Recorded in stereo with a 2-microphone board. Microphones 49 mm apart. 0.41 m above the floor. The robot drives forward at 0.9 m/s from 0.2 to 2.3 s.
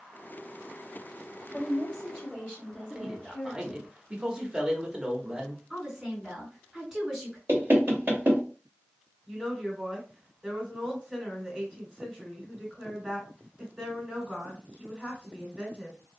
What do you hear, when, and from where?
1.5 s a woman speaking: 15° left (ahead or behind), 1.8 m
2.9 s a man speaking: 20° right (ahead or behind), 0.9 m
5.7 s a woman speaking: 10° right (ahead or behind), 2.5 m
7.5 s knocking: 50° right (ahead or behind), 1.2 m
9.3 s a woman speaking: 20° right (ahead or behind), 1.5 m